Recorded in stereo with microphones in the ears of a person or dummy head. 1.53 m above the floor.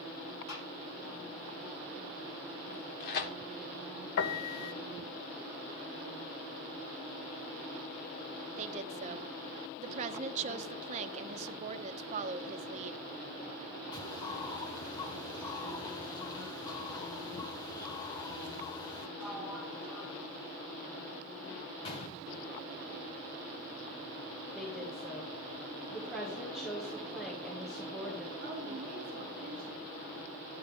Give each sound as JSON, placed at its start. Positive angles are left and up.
{"t": 0.5, "sound": "a gunshot", "side_deg": 55, "distance_m": 2.0}
{"t": 2.7, "sound": "tearing paper", "side_deg": 60, "distance_m": 1.1}
{"t": 4.2, "sound": "a piano", "side_deg": 50, "distance_m": 0.7}
{"t": 8.6, "sound": "a woman speaking", "side_deg": -30, "distance_m": 0.8}
{"t": 13.9, "sound": "a bird", "side_deg": 10, "distance_m": 0.8}
{"t": 19.2, "sound": "a sliding door", "side_deg": -15, "distance_m": 4.0}
{"t": 21.9, "sound": "a gunshot", "side_deg": 15, "distance_m": 0.8}
{"t": 24.6, "sound": "a woman speaking", "side_deg": -10, "distance_m": 1.8}
{"t": 28.4, "sound": "a woman speaking", "side_deg": -55, "distance_m": 2.0}